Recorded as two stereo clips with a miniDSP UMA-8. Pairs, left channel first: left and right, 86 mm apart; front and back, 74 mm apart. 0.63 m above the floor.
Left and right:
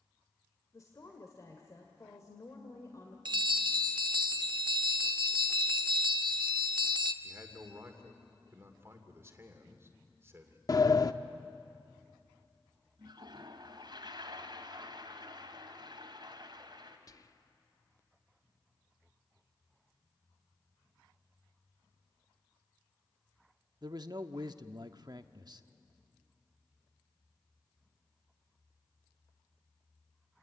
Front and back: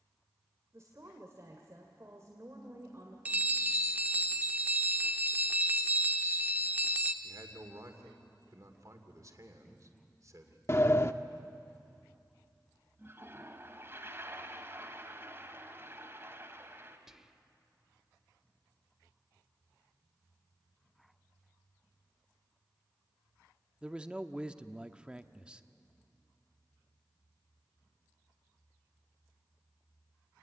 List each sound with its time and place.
0.7 s a woman speaking: 135° left, 2 m
3.2 s a bell: 115° right, 1.1 m
7.2 s a man speaking: 145° right, 2.5 m
10.7 s a sliding door: 50° left, 0.6 m
13.0 s a toilet flushing: 120° right, 2.0 m
17.1 s whispering: 100° left, 0.6 m
23.8 s a man speaking: 105° right, 0.9 m